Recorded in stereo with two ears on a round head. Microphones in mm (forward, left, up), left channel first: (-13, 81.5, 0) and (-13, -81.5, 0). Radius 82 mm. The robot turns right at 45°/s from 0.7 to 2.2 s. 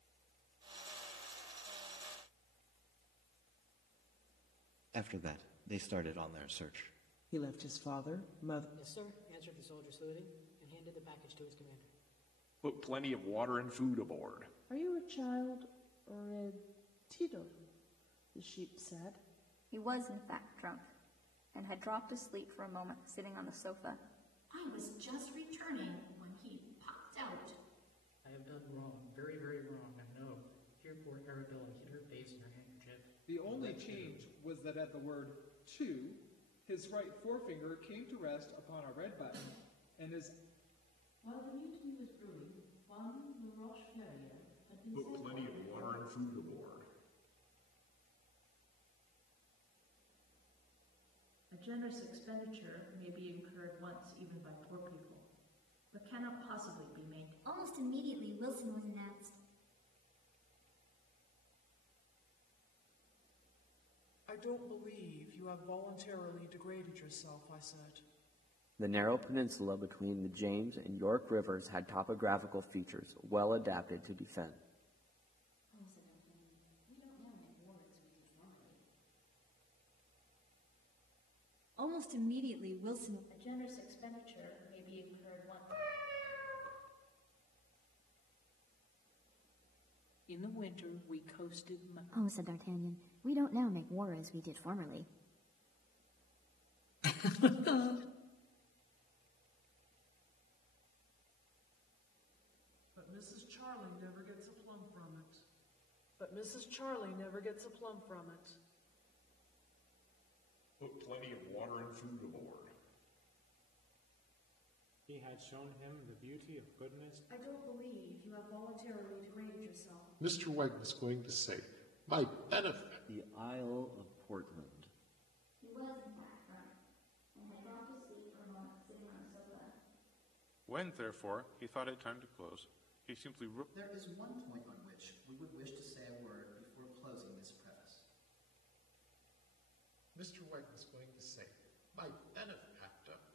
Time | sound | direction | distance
4.9 | a man speaking | 40° right (ahead or behind) | 0.6 m
7.3 | a woman speaking | 20° left (ahead or behind) | 0.8 m
8.8 | a man speaking | 25° left (ahead or behind) | 2.5 m
12.6 | a man speaking | 5° left (ahead or behind) | 1.0 m
14.7 | a woman speaking | 5° left (ahead or behind) | 1.1 m
19.7 | a woman speaking | 15° right (ahead or behind) | 1.2 m
24.5 | a woman speaking | 80° right | 6.5 m
28.2 | a man speaking | 75° left (ahead or behind) | 2.5 m
33.3 | a woman speaking | 55° left (ahead or behind) | 1.4 m
39.3 | a snare drum | 60° right (ahead or behind) | 4 m
41.2 | a woman speaking | 35° left (ahead or behind) | 7 m
44.9 | a man speaking | 75° left (ahead or behind) | 9 m
51.5 | a woman speaking | 75° right (ahead or behind) | 8 m
57.5 | a woman speaking | 60° right (ahead or behind) | 4 m
64.3 | a woman speaking | 50° left (ahead or behind) | 3 m
68.8 | a man speaking | 15° right (ahead or behind) | 0.6 m
75.7 | a woman speaking | 30° left (ahead or behind) | 10 m
81.8 | a woman speaking | 45° right (ahead or behind) | 1.5 m
83.3 | a woman speaking | 40° left (ahead or behind) | 4.5 m
85.7 | a cat meowing | 65° right (ahead or behind) | 5 m
90.3 | a woman speaking | 45° left (ahead or behind) | 1.6 m
92.1 | a woman speaking | 15° right (ahead or behind) | 0.6 m
97.0 | a giggle | 50° left (ahead or behind) | 1.0 m
103.0 | a woman speaking | 75° right (ahead or behind) | 4 m
106.2 | a woman speaking | 10° left (ahead or behind) | 2.5 m
110.8 | a man speaking | 45° left (ahead or behind) | 4 m
115.1 | a man speaking | 35° right (ahead or behind) | 1.4 m
117.3 | a woman speaking | 15° left (ahead or behind) | 9 m
120.2 | a man speaking | 35° right (ahead or behind) | 1.3 m
123.1 | a man speaking | 10° right (ahead or behind) | 1.0 m
125.6 | a woman speaking | 25° right (ahead or behind) | 9 m
130.7 | a man speaking | 5° right (ahead or behind) | 0.7 m
133.7 | a man speaking | 75° right (ahead or behind) | 5.5 m
140.2 | a man speaking | 60° right (ahead or behind) | 3 m